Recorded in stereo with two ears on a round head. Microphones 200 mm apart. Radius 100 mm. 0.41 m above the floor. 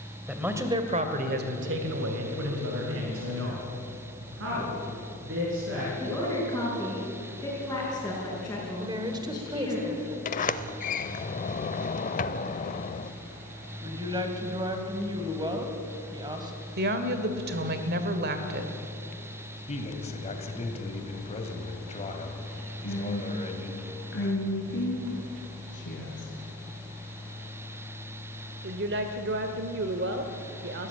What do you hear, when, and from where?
0.3 s a man speaking: 5° right (ahead or behind), 1.9 m; by 5.9 s 60° right (ahead or behind), 7 m
6.0 s a woman speaking: 5° left (ahead or behind), 6 m
8.8 s a woman speaking: 20° right (ahead or behind), 1.8 m
10.2 s a sliding door: 35° left (ahead or behind), 0.7 m
13.8 s a woman speaking: 20° right (ahead or behind), 2.0 m
16.8 s a woman speaking: 45° right (ahead or behind), 1.7 m
19.7 s a man speaking: 30° left (ahead or behind), 2.5 m
22.8 s a woman speaking: 55° left (ahead or behind), 7 m
28.6 s a woman speaking: 50° right (ahead or behind), 1.1 m